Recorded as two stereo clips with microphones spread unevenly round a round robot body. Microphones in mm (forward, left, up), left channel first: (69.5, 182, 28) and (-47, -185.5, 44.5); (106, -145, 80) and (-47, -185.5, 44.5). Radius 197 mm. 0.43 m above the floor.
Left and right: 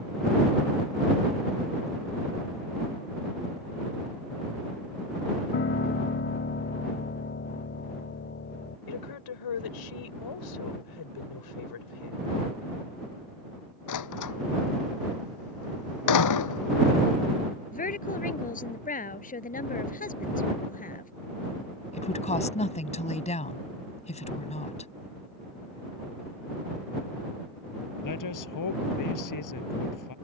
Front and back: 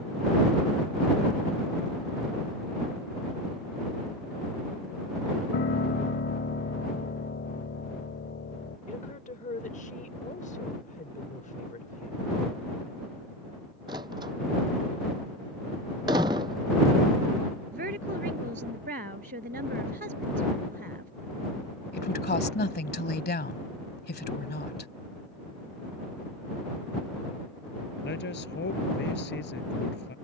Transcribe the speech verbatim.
On the brow show the number of husbands you will have. It would cost nothing to lay down, if it were not. Let us hope this is a good fight.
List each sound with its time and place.
5.5 s a piano: 10° left
8.9 s a woman speaking: 65° left
13.9 s a door slam: 120° left
17.7 s a woman speaking: 145° left
21.9 s a woman speaking: straight ahead
28.0 s a man speaking: 30° left